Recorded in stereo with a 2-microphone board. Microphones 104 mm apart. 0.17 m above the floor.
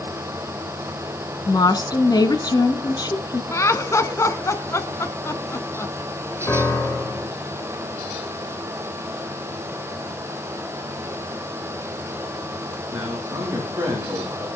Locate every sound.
1.5 s a woman speaking: 40° left (ahead or behind), 1.6 m
3.5 s laughter: 30° left (ahead or behind), 1.3 m
6.5 s a piano: 30° left (ahead or behind), 4.5 m
12.9 s a man speaking: 20° right (ahead or behind), 8.5 m